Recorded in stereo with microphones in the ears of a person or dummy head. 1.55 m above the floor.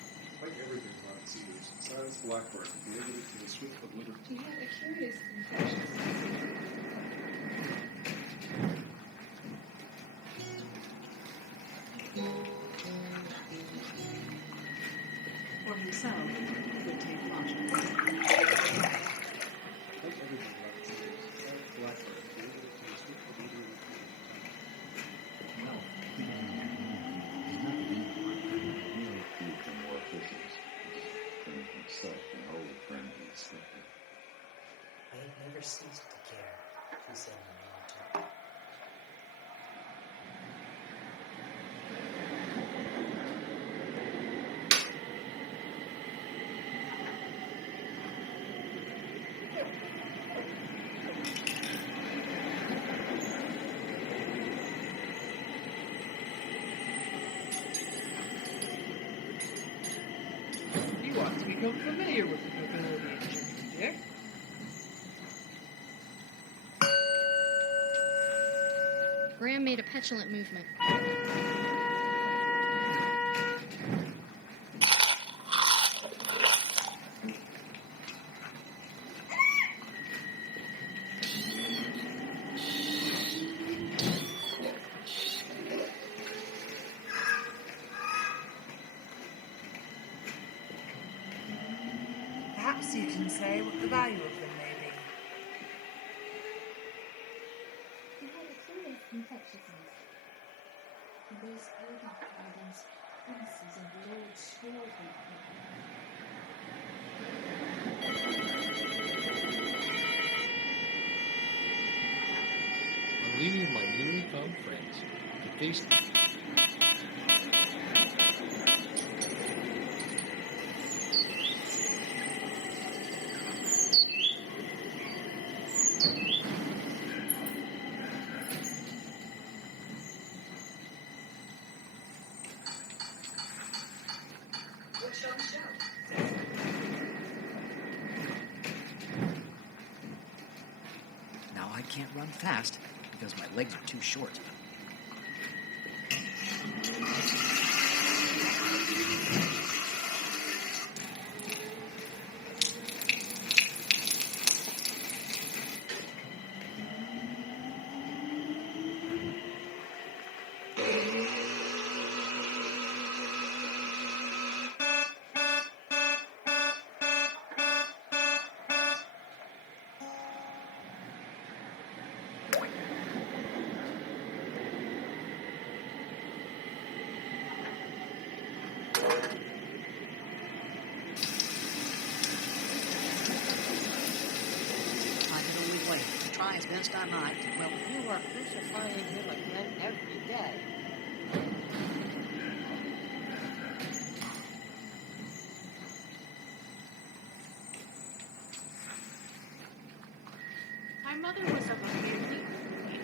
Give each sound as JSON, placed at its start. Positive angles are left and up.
{"t": 0.4, "sound": "a man speaking", "side_deg": -45, "distance_m": 5.0}
{"t": 4.2, "sound": "a woman speaking", "side_deg": -50, "distance_m": 6.5}
{"t": 10.4, "sound": "a guitar", "side_deg": -75, "distance_m": 7.5}
{"t": 15.7, "sound": "a woman speaking", "side_deg": 65, "distance_m": 3.0}
{"t": 17.7, "sound": "a splash", "side_deg": 55, "distance_m": 1.4}
{"t": 20.0, "sound": "a man speaking", "side_deg": -55, "distance_m": 1.3}
{"t": 25.6, "sound": "a man speaking", "side_deg": -80, "distance_m": 2.0}
{"t": 29.4, "sound": "a man speaking", "side_deg": -30, "distance_m": 3.5}
{"t": 35.1, "sound": "a man speaking", "side_deg": 85, "distance_m": 5.0}
{"t": 38.1, "sound": "a thud", "side_deg": -40, "distance_m": 2.0}
{"t": 44.7, "sound": "a clap", "side_deg": -60, "distance_m": 1.8}
{"t": 49.4, "sound": "a squeak", "side_deg": -35, "distance_m": 1.9}
{"t": 51.2, "sound": "a dropped coin", "side_deg": 55, "distance_m": 2.5}
{"t": 57.5, "sound": "cutlery clinking", "side_deg": -50, "distance_m": 8.0}
{"t": 61.0, "sound": "a woman speaking", "side_deg": 40, "distance_m": 1.4}
{"t": 66.8, "sound": "a bell", "side_deg": 50, "distance_m": 1.4}
{"t": 69.4, "sound": "a woman speaking", "side_deg": -50, "distance_m": 0.6}
{"t": 70.8, "sound": "a flute", "side_deg": 10, "distance_m": 0.8}
{"t": 74.8, "sound": "chewing", "side_deg": -25, "distance_m": 0.5}
{"t": 77.2, "sound": "a guitar", "side_deg": 70, "distance_m": 6.5}
{"t": 79.3, "sound": "a baby crying", "side_deg": 75, "distance_m": 5.5}
{"t": 81.2, "sound": "a squeak", "side_deg": -25, "distance_m": 1.3}
{"t": 84.4, "sound": "a toilet flushing", "side_deg": -50, "distance_m": 1.4}
{"t": 87.0, "sound": "a bird", "side_deg": 80, "distance_m": 2.5}
{"t": 92.6, "sound": "a woman speaking", "side_deg": 50, "distance_m": 1.3}
{"t": 98.2, "sound": "a woman speaking", "side_deg": 15, "distance_m": 2.0}
{"t": 101.3, "sound": "a woman speaking", "side_deg": 70, "distance_m": 3.5}
{"t": 108.0, "sound": "a ringtone", "side_deg": 5, "distance_m": 3.0}
{"t": 109.8, "sound": "a violin", "side_deg": -70, "distance_m": 7.0}
{"t": 113.2, "sound": "a man speaking", "side_deg": -30, "distance_m": 1.0}
{"t": 115.9, "sound": "an alarm", "side_deg": -10, "distance_m": 0.9}
{"t": 119.0, "sound": "cutlery clinking", "side_deg": -40, "distance_m": 1.9}
{"t": 120.6, "sound": "a bird", "side_deg": -65, "distance_m": 2.0}
{"t": 127.3, "sound": "keys jangling", "side_deg": 5, "distance_m": 2.5}
{"t": 132.5, "sound": "a rattle", "side_deg": -75, "distance_m": 7.0}
{"t": 135.0, "sound": "a man speaking", "side_deg": -50, "distance_m": 8.0}
{"t": 141.5, "sound": "a man speaking", "side_deg": 65, "distance_m": 0.8}
{"t": 146.1, "sound": "a toilet flushing", "side_deg": 50, "distance_m": 5.0}
{"t": 151.0, "sound": "dripping", "side_deg": 0, "distance_m": 3.0}
{"t": 155.9, "sound": "a snare drum", "side_deg": -65, "distance_m": 6.5}
{"t": 160.8, "sound": "a blender", "side_deg": -75, "distance_m": 6.0}
{"t": 164.8, "sound": "an alarm", "side_deg": 10, "distance_m": 2.5}
{"t": 170.0, "sound": "a guitar", "side_deg": 75, "distance_m": 3.0}
{"t": 172.5, "sound": "dripping", "side_deg": 80, "distance_m": 0.6}
{"t": 178.9, "sound": "dishes clattering", "side_deg": -60, "distance_m": 1.0}
{"t": 181.2, "sound": "frying", "side_deg": 75, "distance_m": 1.0}
{"t": 185.3, "sound": "a man speaking", "side_deg": -70, "distance_m": 0.9}
{"t": 187.8, "sound": "a man speaking", "side_deg": 25, "distance_m": 1.2}
{"t": 194.2, "sound": "a gunshot", "side_deg": -65, "distance_m": 1.2}
{"t": 201.0, "sound": "a woman speaking", "side_deg": -70, "distance_m": 1.2}